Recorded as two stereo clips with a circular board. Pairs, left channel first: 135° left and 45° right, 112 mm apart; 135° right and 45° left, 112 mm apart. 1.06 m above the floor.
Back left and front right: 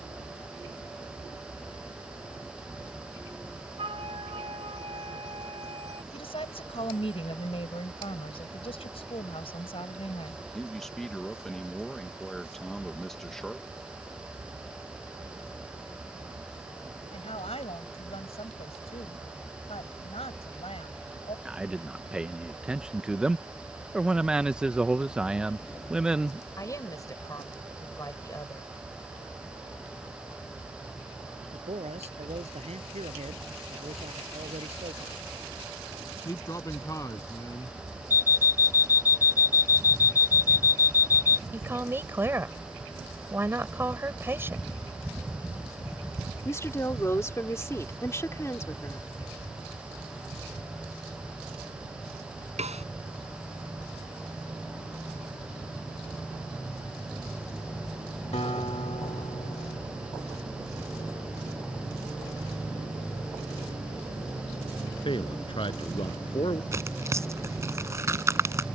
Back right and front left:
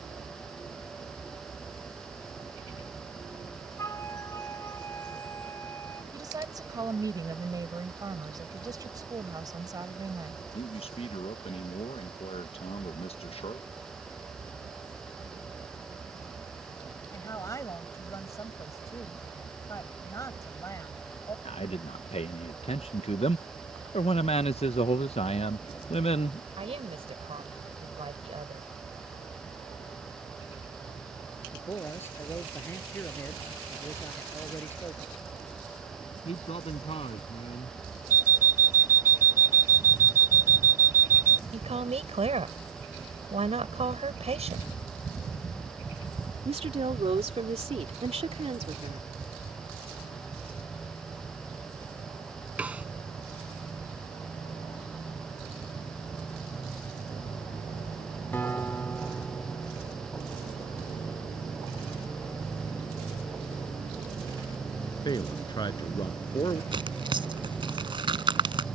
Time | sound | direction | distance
3.8 | a flute | 75° right | ?
6.1 | a woman speaking | 100° left | ?
10.5 | a man speaking | 140° right | ?
17.1 | a woman speaking | 160° left | ?
21.4 | a man speaking | 125° right | ?
26.6 | a woman speaking | 75° left | ?
31.5 | a man speaking | 65° right | ?
36.2 | a man speaking | 165° right | ?
38.1 | an alarm clock | 105° left | ?
41.5 | a woman speaking | 25° left | ?
46.5 | a woman speaking | 70° left | ?
52.6 | a snare drum | 35° right | ?
58.3 | a guitar | 155° left | ?
65.0 | a man speaking | 175° left | ?
66.7 | tearing paper | 15° left | ?